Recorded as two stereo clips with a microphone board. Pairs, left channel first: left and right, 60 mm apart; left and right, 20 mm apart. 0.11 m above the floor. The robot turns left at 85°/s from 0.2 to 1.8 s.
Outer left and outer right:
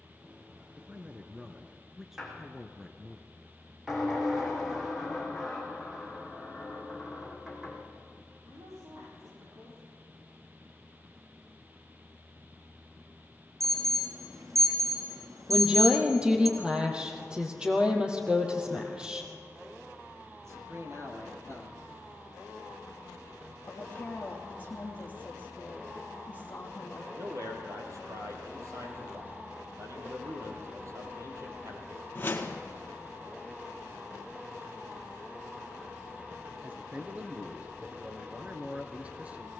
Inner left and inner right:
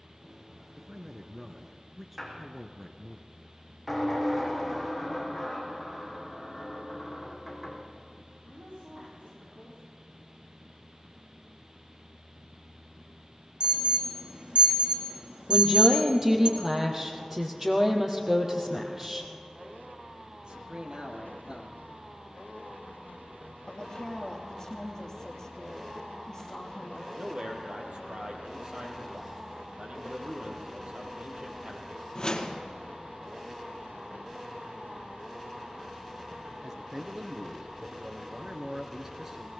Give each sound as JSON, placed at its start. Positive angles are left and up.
{"t": 0.8, "sound": "a man speaking", "side_deg": -15, "distance_m": 1.1}
{"t": 2.2, "sound": "a squeak", "side_deg": -10, "distance_m": 4.0}
{"t": 8.5, "sound": "a woman speaking", "side_deg": -60, "distance_m": 8.0}
{"t": 13.6, "sound": "an alarm", "side_deg": -60, "distance_m": 3.5}
{"t": 15.5, "sound": "a woman speaking", "side_deg": -15, "distance_m": 3.0}
{"t": 20.4, "sound": "a man speaking", "side_deg": -50, "distance_m": 3.0}
{"t": 23.7, "sound": "a woman speaking", "side_deg": 25, "distance_m": 2.5}
{"t": 27.1, "sound": "a man speaking", "side_deg": -60, "distance_m": 3.5}
{"t": 32.1, "sound": "a whoosh", "side_deg": 35, "distance_m": 1.8}
{"t": 36.6, "sound": "a man speaking", "side_deg": -25, "distance_m": 1.9}